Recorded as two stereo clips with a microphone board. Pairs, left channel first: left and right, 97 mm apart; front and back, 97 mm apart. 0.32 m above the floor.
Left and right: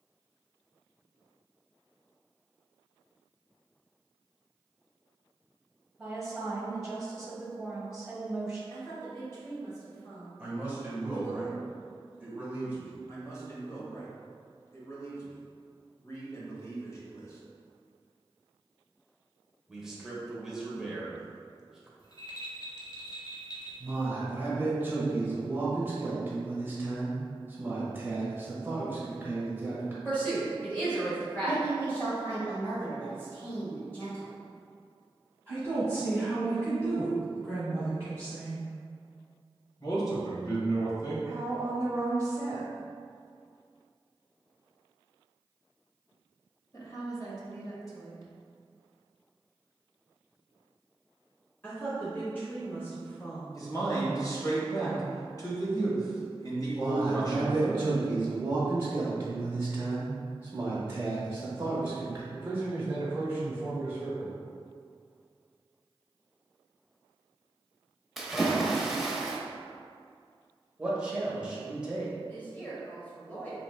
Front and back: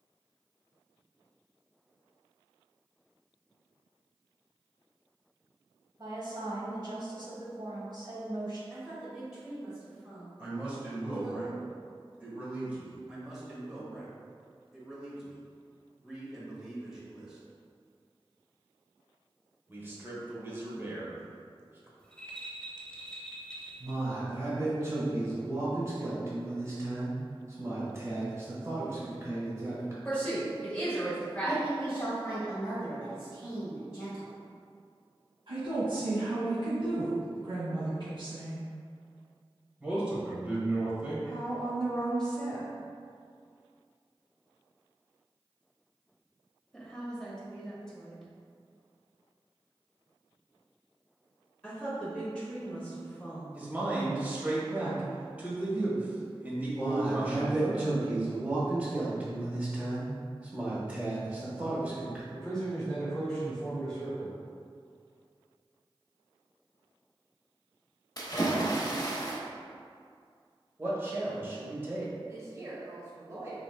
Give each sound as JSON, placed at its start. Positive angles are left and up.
{"t": 6.0, "sound": "a woman speaking", "azimuth_deg": -175, "distance_m": 1.5}
{"t": 8.7, "sound": "a woman speaking", "azimuth_deg": 100, "distance_m": 1.5}
{"t": 10.4, "sound": "a man speaking", "azimuth_deg": -135, "distance_m": 1.3}
{"t": 13.1, "sound": "a man speaking", "azimuth_deg": 100, "distance_m": 1.1}
{"t": 19.7, "sound": "a man speaking", "azimuth_deg": -170, "distance_m": 0.9}
{"t": 22.0, "sound": "a rattle", "azimuth_deg": 80, "distance_m": 0.8}
{"t": 23.8, "sound": "a man speaking", "azimuth_deg": -145, "distance_m": 1.3}
{"t": 30.1, "sound": "a woman speaking", "azimuth_deg": 50, "distance_m": 0.9}
{"t": 31.4, "sound": "a woman speaking", "azimuth_deg": 40, "distance_m": 1.6}
{"t": 35.5, "sound": "a woman speaking", "azimuth_deg": 160, "distance_m": 1.8}
{"t": 39.8, "sound": "a man speaking", "azimuth_deg": 105, "distance_m": 1.3}
{"t": 41.2, "sound": "a woman speaking", "azimuth_deg": -75, "distance_m": 1.1}
{"t": 46.7, "sound": "a woman speaking", "azimuth_deg": 80, "distance_m": 1.1}
{"t": 51.6, "sound": "a woman speaking", "azimuth_deg": 65, "distance_m": 0.9}
{"t": 53.5, "sound": "a man speaking", "azimuth_deg": 110, "distance_m": 1.2}
{"t": 56.7, "sound": "a man speaking", "azimuth_deg": -115, "distance_m": 0.9}
{"t": 62.3, "sound": "a man speaking", "azimuth_deg": -60, "distance_m": 1.2}
{"t": 68.2, "sound": "a splash", "azimuth_deg": -5, "distance_m": 0.7}
{"t": 70.8, "sound": "a man speaking", "azimuth_deg": -155, "distance_m": 1.1}
{"t": 72.3, "sound": "a woman speaking", "azimuth_deg": 145, "distance_m": 1.2}